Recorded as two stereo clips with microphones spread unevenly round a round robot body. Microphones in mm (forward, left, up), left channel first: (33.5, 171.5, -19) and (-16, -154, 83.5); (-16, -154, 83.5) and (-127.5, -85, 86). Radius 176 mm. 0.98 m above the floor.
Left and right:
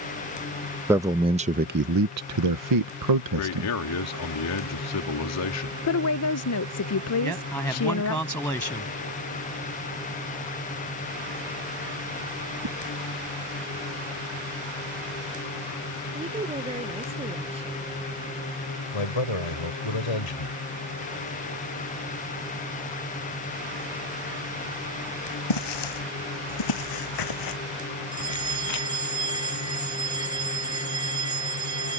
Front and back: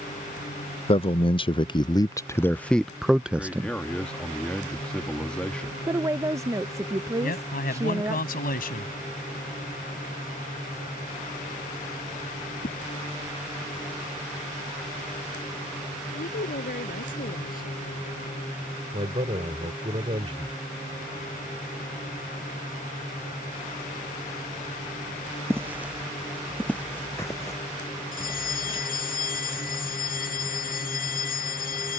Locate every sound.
0.9 s a man speaking: 5° right; by 3.8 s 135° right
3.4 s a man speaking: 55° left
5.8 s a woman speaking: 80° left
7.2 s a man speaking: 5° right
12.6 s a whoosh: 60° right
16.1 s a woman speaking: 25° right
18.9 s a man speaking: 80° left
25.5 s footsteps: 65° left; by 28.8 s 40° left
28.1 s a bell: 20° right